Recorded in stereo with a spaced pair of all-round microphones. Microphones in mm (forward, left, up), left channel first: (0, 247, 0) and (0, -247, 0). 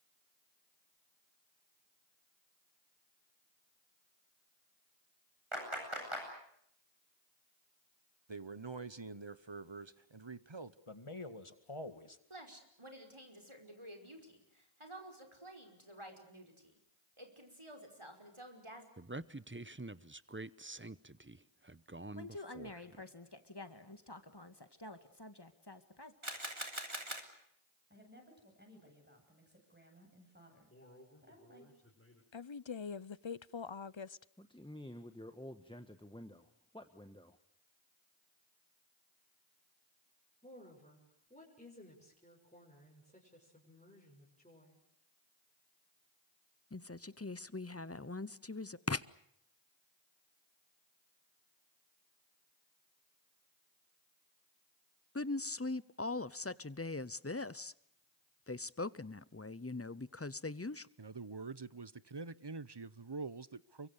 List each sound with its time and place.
5.5 s a clap: 80° right, 8.5 m
8.3 s a man speaking: 60° right (ahead or behind), 1.2 m
10.9 s a man speaking: 80° left, 2 m
12.3 s a woman speaking: 80° right, 5.5 m
19.0 s a man speaking: 25° right (ahead or behind), 0.7 m
22.1 s a woman speaking: 55° left (ahead or behind), 2 m
26.2 s a camera shutter: 70° right (ahead or behind), 3 m
27.9 s a woman speaking: 20° right (ahead or behind), 10 m
30.7 s a man speaking: 25° left (ahead or behind), 5.5 m
32.3 s a woman speaking: 65° left (ahead or behind), 0.7 m
34.4 s a man speaking: 10° left (ahead or behind), 1.3 m
40.4 s a woman speaking: 15° left (ahead or behind), 6.5 m
46.7 s a woman speaking: 30° left (ahead or behind), 0.9 m
48.9 s writing: 30° left (ahead or behind), 0.7 m
55.1 s a woman speaking: 30° left (ahead or behind), 0.7 m
61.0 s a man speaking: 55° right (ahead or behind), 0.8 m